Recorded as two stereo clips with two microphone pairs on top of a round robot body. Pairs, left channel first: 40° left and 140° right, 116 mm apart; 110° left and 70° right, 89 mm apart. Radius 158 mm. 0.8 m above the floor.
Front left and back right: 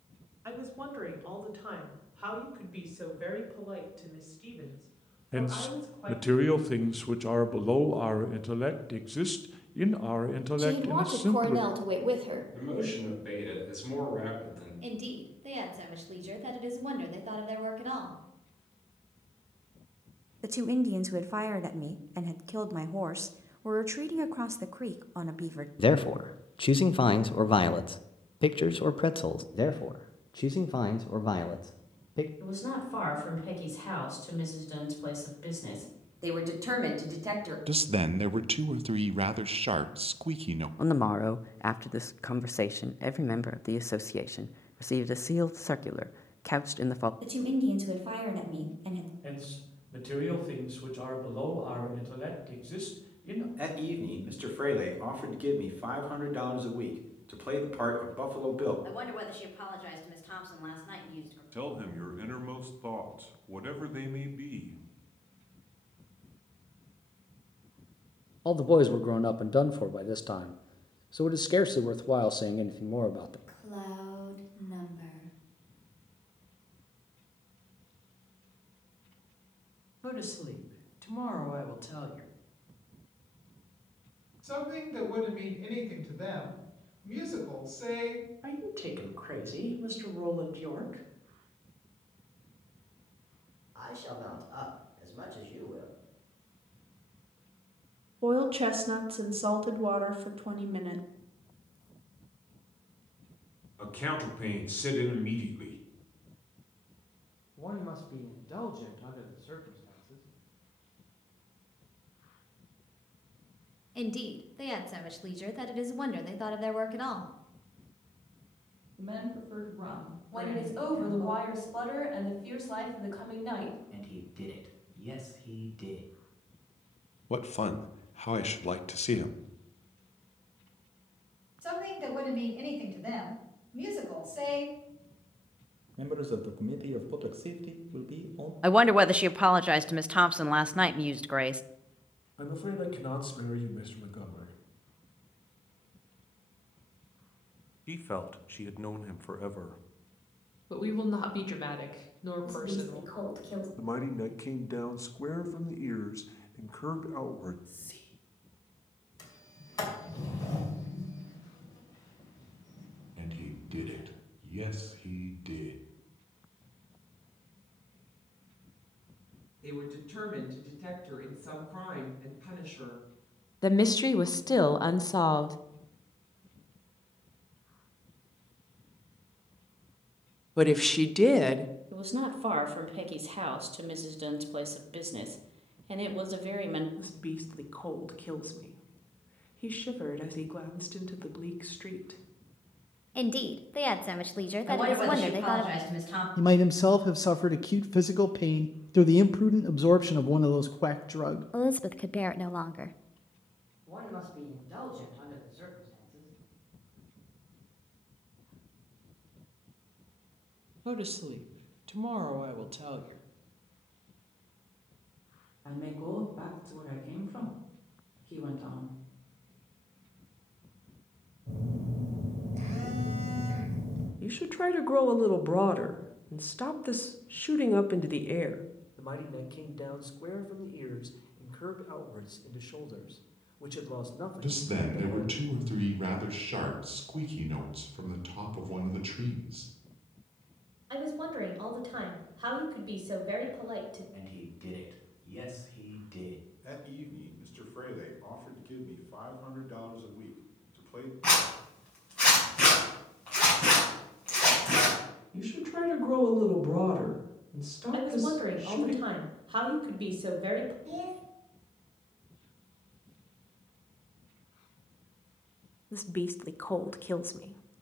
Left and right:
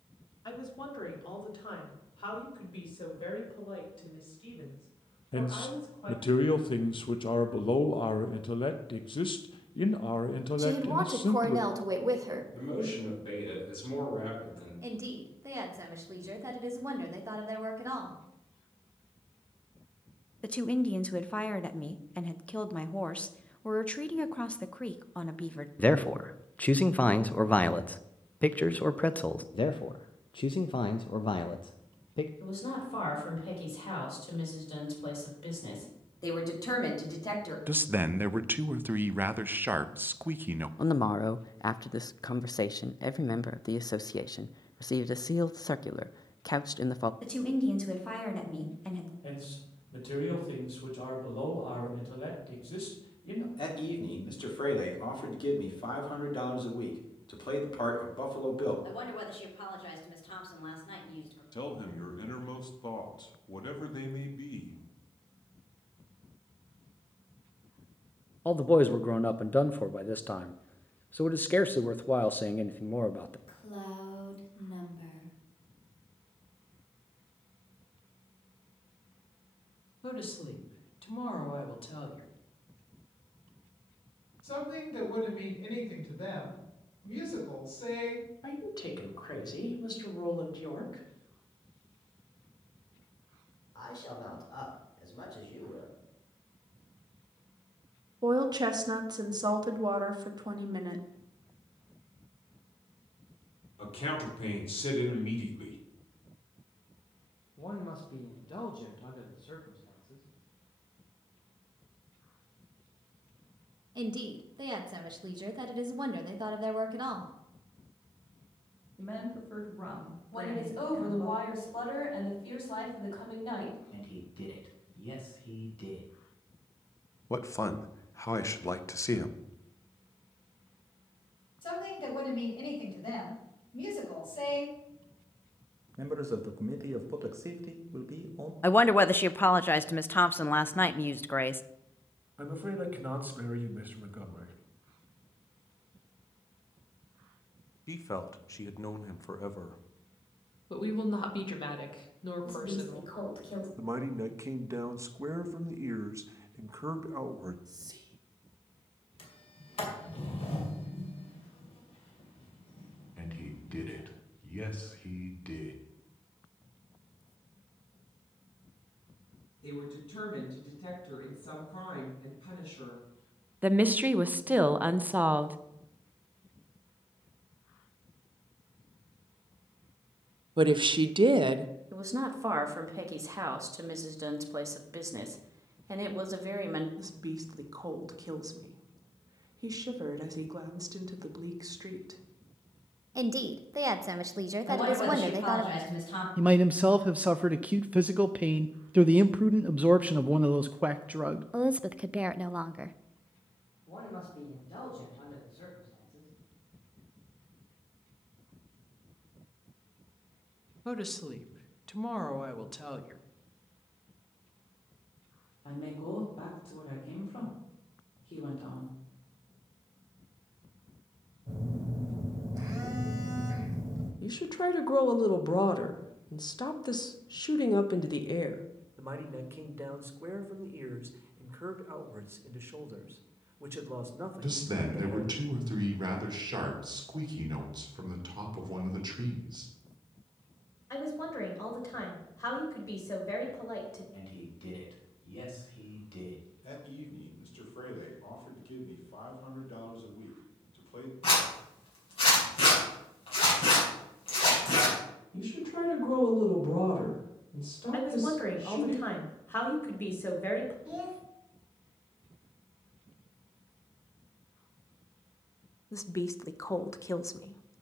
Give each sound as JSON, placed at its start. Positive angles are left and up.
{"t": 0.5, "sound": "a woman speaking", "azimuth_deg": 155, "distance_m": 2.5}
{"t": 5.3, "sound": "a man speaking", "azimuth_deg": 135, "distance_m": 0.7}
{"t": 10.6, "sound": "a woman speaking", "azimuth_deg": -110, "distance_m": 1.7}
{"t": 12.5, "sound": "a man speaking", "azimuth_deg": 135, "distance_m": 6.5}
{"t": 14.8, "sound": "a woman speaking", "azimuth_deg": -125, "distance_m": 2.0}
{"t": 20.4, "sound": "a woman speaking", "azimuth_deg": -175, "distance_m": 0.9}
{"t": 25.8, "sound": "a man speaking", "azimuth_deg": 40, "distance_m": 0.7}
{"t": 29.5, "sound": "a man speaking", "azimuth_deg": 95, "distance_m": 0.6}
{"t": 32.4, "sound": "a woman speaking", "azimuth_deg": 105, "distance_m": 4.0}
{"t": 36.2, "sound": "a woman speaking", "azimuth_deg": 160, "distance_m": 2.5}
{"t": 37.7, "sound": "a man speaking", "azimuth_deg": -130, "distance_m": 0.7}
{"t": 40.8, "sound": "a man speaking", "azimuth_deg": 100, "distance_m": 0.5}
{"t": 47.2, "sound": "a woman speaking", "azimuth_deg": -165, "distance_m": 2.5}
{"t": 49.2, "sound": "a man speaking", "azimuth_deg": 120, "distance_m": 4.5}
{"t": 53.6, "sound": "a man speaking", "azimuth_deg": 145, "distance_m": 2.5}
{"t": 58.8, "sound": "a woman speaking", "azimuth_deg": 115, "distance_m": 3.0}
{"t": 61.5, "sound": "a man speaking", "azimuth_deg": 150, "distance_m": 1.6}
{"t": 68.5, "sound": "a man speaking", "azimuth_deg": 50, "distance_m": 0.7}
{"t": 73.5, "sound": "a woman speaking", "azimuth_deg": 110, "distance_m": 2.5}
{"t": 80.0, "sound": "a woman speaking", "azimuth_deg": 110, "distance_m": 2.0}
{"t": 84.4, "sound": "a woman speaking", "azimuth_deg": 125, "distance_m": 6.5}
{"t": 88.4, "sound": "a woman speaking", "azimuth_deg": 155, "distance_m": 2.5}
{"t": 93.8, "sound": "a man speaking", "azimuth_deg": 155, "distance_m": 4.5}
{"t": 98.2, "sound": "a woman speaking", "azimuth_deg": -105, "distance_m": 1.4}
{"t": 103.8, "sound": "a man speaking", "azimuth_deg": 115, "distance_m": 2.5}
{"t": 107.6, "sound": "a man speaking", "azimuth_deg": 95, "distance_m": 1.6}
{"t": 114.0, "sound": "a woman speaking", "azimuth_deg": -50, "distance_m": 1.5}
{"t": 119.0, "sound": "a woman speaking", "azimuth_deg": 180, "distance_m": 2.5}
{"t": 120.3, "sound": "a woman speaking", "azimuth_deg": 130, "distance_m": 7.0}
{"t": 123.9, "sound": "a man speaking", "azimuth_deg": 130, "distance_m": 5.0}
{"t": 127.3, "sound": "a man speaking", "azimuth_deg": 55, "distance_m": 0.9}
{"t": 131.6, "sound": "a woman speaking", "azimuth_deg": 140, "distance_m": 5.0}
{"t": 136.0, "sound": "a man speaking", "azimuth_deg": -120, "distance_m": 1.1}
{"t": 138.6, "sound": "a woman speaking", "azimuth_deg": 160, "distance_m": 0.6}
{"t": 142.4, "sound": "a man speaking", "azimuth_deg": 0, "distance_m": 1.6}
{"t": 147.9, "sound": "a man speaking", "azimuth_deg": 105, "distance_m": 1.0}
{"t": 150.7, "sound": "a woman speaking", "azimuth_deg": 90, "distance_m": 1.8}
{"t": 152.4, "sound": "a woman speaking", "azimuth_deg": 95, "distance_m": 5.0}
{"t": 153.8, "sound": "a man speaking", "azimuth_deg": -20, "distance_m": 1.2}
{"t": 157.7, "sound": "whispering", "azimuth_deg": -35, "distance_m": 1.8}
{"t": 159.2, "sound": "a sliding door", "azimuth_deg": 100, "distance_m": 2.5}
{"t": 163.2, "sound": "a man speaking", "azimuth_deg": -175, "distance_m": 2.0}
{"t": 169.6, "sound": "a woman speaking", "azimuth_deg": 125, "distance_m": 6.0}
{"t": 173.6, "sound": "a woman speaking", "azimuth_deg": -5, "distance_m": 0.8}
{"t": 180.6, "sound": "a woman speaking", "azimuth_deg": -50, "distance_m": 0.8}
{"t": 181.9, "sound": "a woman speaking", "azimuth_deg": -120, "distance_m": 1.5}
{"t": 187.0, "sound": "a woman speaking", "azimuth_deg": -35, "distance_m": 1.5}
{"t": 193.2, "sound": "a woman speaking", "azimuth_deg": -35, "distance_m": 1.0}
{"t": 194.7, "sound": "a woman speaking", "azimuth_deg": 135, "distance_m": 6.5}
{"t": 196.4, "sound": "a man speaking", "azimuth_deg": -5, "distance_m": 0.6}
{"t": 201.5, "sound": "a woman speaking", "azimuth_deg": -25, "distance_m": 0.6}
{"t": 203.9, "sound": "a man speaking", "azimuth_deg": 135, "distance_m": 3.5}
{"t": 210.8, "sound": "a woman speaking", "azimuth_deg": -160, "distance_m": 1.0}
{"t": 215.7, "sound": "a woman speaking", "azimuth_deg": 115, "distance_m": 3.0}
{"t": 221.5, "sound": "a phone buzzing", "azimuth_deg": -120, "distance_m": 3.0}
{"t": 224.2, "sound": "a woman speaking", "azimuth_deg": 115, "distance_m": 1.2}
{"t": 229.0, "sound": "a man speaking", "azimuth_deg": -10, "distance_m": 1.5}
{"t": 234.4, "sound": "a man speaking", "azimuth_deg": -105, "distance_m": 2.0}
{"t": 240.9, "sound": "a woman speaking", "azimuth_deg": 170, "distance_m": 3.5}
{"t": 244.1, "sound": "a man speaking", "azimuth_deg": 110, "distance_m": 5.5}
{"t": 246.6, "sound": "a man speaking", "azimuth_deg": 115, "distance_m": 3.5}
{"t": 251.2, "sound": "a zipper", "azimuth_deg": 125, "distance_m": 5.5}
{"t": 255.3, "sound": "a woman speaking", "azimuth_deg": 135, "distance_m": 5.0}
{"t": 257.9, "sound": "a woman speaking", "azimuth_deg": 180, "distance_m": 2.5}
{"t": 260.9, "sound": "a child speaking", "azimuth_deg": -145, "distance_m": 3.0}
{"t": 265.9, "sound": "a woman speaking", "azimuth_deg": 100, "distance_m": 0.9}